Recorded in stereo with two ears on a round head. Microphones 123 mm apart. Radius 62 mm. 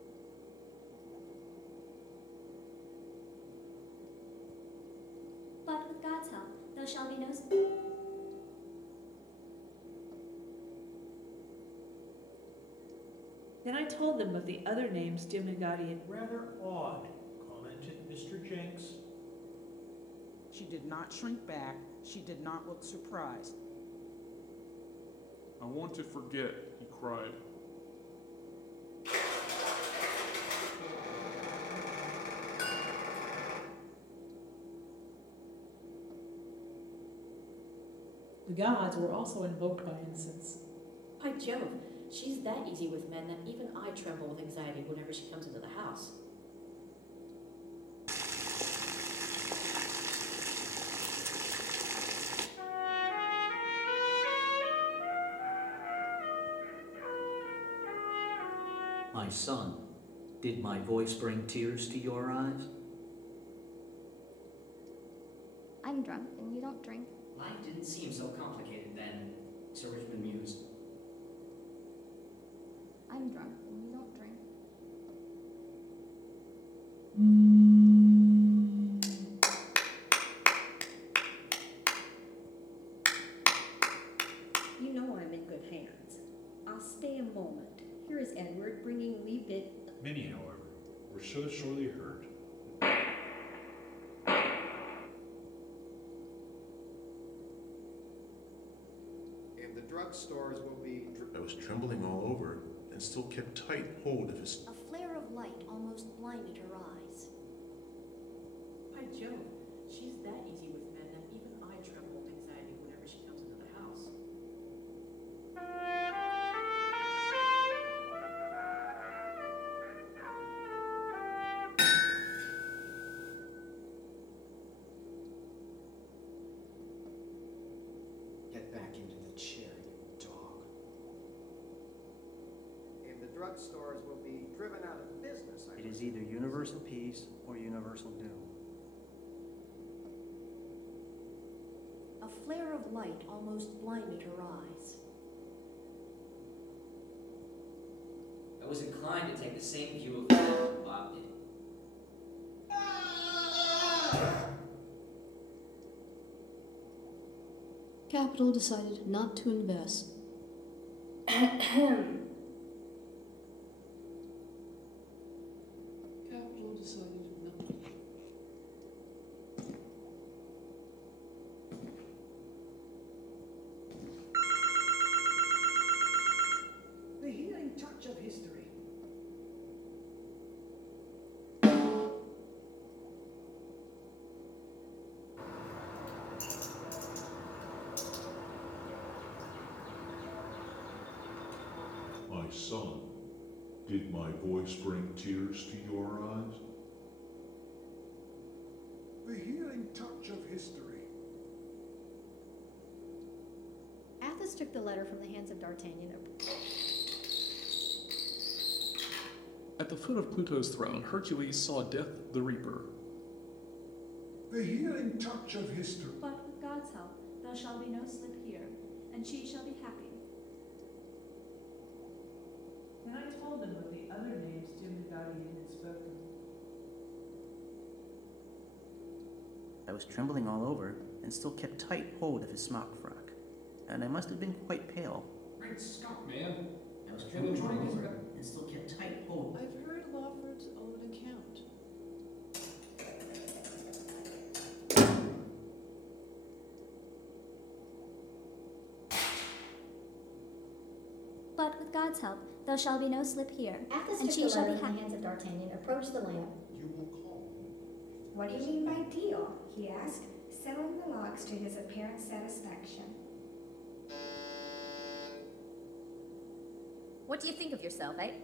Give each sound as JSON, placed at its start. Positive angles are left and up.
{"t": 5.7, "sound": "a woman speaking", "side_deg": 50, "distance_m": 1.6}
{"t": 7.5, "sound": "dishes clattering", "side_deg": 70, "distance_m": 6.5}
{"t": 13.7, "sound": "a woman speaking", "side_deg": -50, "distance_m": 1.1}
{"t": 16.1, "sound": "a man speaking", "side_deg": 20, "distance_m": 3.5}
{"t": 20.5, "sound": "a woman speaking", "side_deg": 20, "distance_m": 0.6}
{"t": 25.6, "sound": "a man speaking", "side_deg": 25, "distance_m": 0.8}
{"t": 29.1, "sound": "a splash", "side_deg": 65, "distance_m": 4.5}
{"t": 30.8, "sound": "a squeak", "side_deg": 60, "distance_m": 3.5}
{"t": 32.6, "sound": "a chime", "side_deg": 70, "distance_m": 3.5}
{"t": 38.5, "sound": "a woman speaking", "side_deg": -40, "distance_m": 1.1}
{"t": 41.2, "sound": "a woman speaking", "side_deg": -40, "distance_m": 1.9}
{"t": 48.1, "sound": "boiling", "side_deg": -20, "distance_m": 0.7}
{"t": 52.6, "sound": "a trumpet", "side_deg": 55, "distance_m": 1.7}
{"t": 59.1, "sound": "a man speaking", "side_deg": -20, "distance_m": 1.4}
{"t": 65.8, "sound": "a woman speaking", "side_deg": 5, "distance_m": 0.6}
{"t": 67.3, "sound": "a man speaking", "side_deg": 80, "distance_m": 7.0}
{"t": 73.1, "sound": "a woman speaking", "side_deg": -25, "distance_m": 0.9}
{"t": 77.1, "sound": "a pop", "side_deg": -15, "distance_m": 1.1}
{"t": 79.0, "sound": "a clap", "side_deg": 15, "distance_m": 1.3}
{"t": 84.8, "sound": "a woman speaking", "side_deg": 45, "distance_m": 0.9}
{"t": 90.0, "sound": "a man speaking", "side_deg": 5, "distance_m": 3.0}
{"t": 92.8, "sound": "a gunshot", "side_deg": 20, "distance_m": 1.2}
{"t": 99.6, "sound": "a man speaking", "side_deg": 60, "distance_m": 1.5}
{"t": 101.3, "sound": "a man speaking", "side_deg": 70, "distance_m": 1.4}
{"t": 104.7, "sound": "a woman speaking", "side_deg": 0, "distance_m": 1.5}
{"t": 108.9, "sound": "a woman speaking", "side_deg": -70, "distance_m": 2.5}
{"t": 115.6, "sound": "a trumpet", "side_deg": 0, "distance_m": 1.2}
{"t": 121.8, "sound": "a chime", "side_deg": 75, "distance_m": 6.0}
{"t": 128.5, "sound": "a man speaking", "side_deg": 0, "distance_m": 3.0}
{"t": 133.0, "sound": "a man speaking", "side_deg": 15, "distance_m": 1.5}
{"t": 135.8, "sound": "a man speaking", "side_deg": 10, "distance_m": 0.8}
{"t": 142.2, "sound": "a woman speaking", "side_deg": -15, "distance_m": 1.5}
{"t": 148.6, "sound": "a man speaking", "side_deg": 65, "distance_m": 6.0}
{"t": 150.3, "sound": "a snare drum", "side_deg": -50, "distance_m": 1.4}
{"t": 152.7, "sound": "a scream", "side_deg": 75, "distance_m": 4.5}
{"t": 158.1, "sound": "a woman speaking", "side_deg": 35, "distance_m": 0.9}
{"t": 161.3, "sound": "throat clearing", "side_deg": -40, "distance_m": 1.4}
{"t": 166.2, "sound": "a woman speaking", "side_deg": 80, "distance_m": 4.0}
{"t": 167.6, "sound": "footsteps", "side_deg": -20, "distance_m": 0.6}
{"t": 174.3, "sound": "a phone ringing", "side_deg": -20, "distance_m": 0.6}
{"t": 177.2, "sound": "a man speaking", "side_deg": -15, "distance_m": 3.0}
{"t": 181.6, "sound": "a snare drum", "side_deg": -15, "distance_m": 2.5}
{"t": 185.4, "sound": "a bird", "side_deg": 15, "distance_m": 3.0}
{"t": 192.3, "sound": "a man speaking", "side_deg": 15, "distance_m": 1.9}
{"t": 199.2, "sound": "a man speaking", "side_deg": -20, "distance_m": 1.0}
{"t": 204.2, "sound": "a woman speaking", "side_deg": 55, "distance_m": 0.8}
{"t": 206.4, "sound": "cutlery clinking", "side_deg": 70, "distance_m": 2.0}
{"t": 209.8, "sound": "a man speaking", "side_deg": 30, "distance_m": 0.7}
{"t": 214.5, "sound": "a man speaking", "side_deg": -20, "distance_m": 3.0}
{"t": 216.2, "sound": "a woman speaking", "side_deg": 5, "distance_m": 1.3}
{"t": 223.0, "sound": "a woman speaking", "side_deg": 35, "distance_m": 4.5}
{"t": 229.9, "sound": "a man speaking", "side_deg": -20, "distance_m": 0.6}
{"t": 235.6, "sound": "a man speaking", "side_deg": 65, "distance_m": 5.0}
{"t": 237.1, "sound": "a man speaking", "side_deg": 60, "distance_m": 6.5}
{"t": 239.5, "sound": "a woman speaking", "side_deg": 35, "distance_m": 1.6}
{"t": 242.5, "sound": "typing on a keyboard", "side_deg": 80, "distance_m": 5.0}
{"t": 244.9, "sound": "a door slam", "side_deg": -50, "distance_m": 1.3}
{"t": 249.1, "sound": "a gunshot", "side_deg": 80, "distance_m": 3.5}
{"t": 251.6, "sound": "a woman speaking", "side_deg": 25, "distance_m": 0.6}
{"t": 253.9, "sound": "a woman speaking", "side_deg": -40, "distance_m": 2.5}
{"t": 256.7, "sound": "a man speaking", "side_deg": 40, "distance_m": 3.5}
{"t": 258.3, "sound": "a woman speaking", "side_deg": 60, "distance_m": 3.5}
{"t": 264.1, "sound": "a buzzer", "side_deg": 50, "distance_m": 4.0}
{"t": 267.3, "sound": "a woman speaking", "side_deg": -20, "distance_m": 0.5}